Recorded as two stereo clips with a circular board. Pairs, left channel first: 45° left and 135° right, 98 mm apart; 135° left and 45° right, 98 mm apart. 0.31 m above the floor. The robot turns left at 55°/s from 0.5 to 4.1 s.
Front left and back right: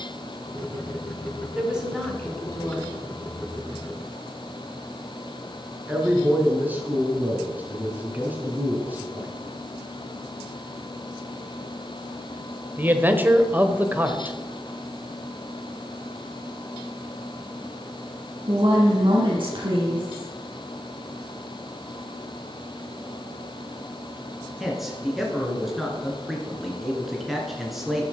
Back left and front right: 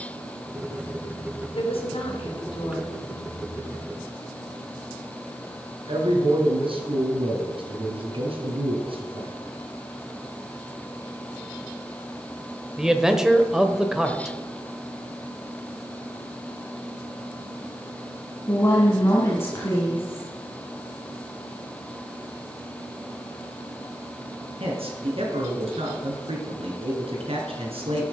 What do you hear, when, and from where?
1.6 s a woman speaking: 155° left, 4 m; by 2.9 s 75° left, 4 m
5.9 s a man speaking: 60° right, 3.5 m
12.8 s a man speaking: 115° right, 1.2 m
18.5 s a woman speaking: 160° right, 2 m
24.6 s a man speaking: 45° right, 3.5 m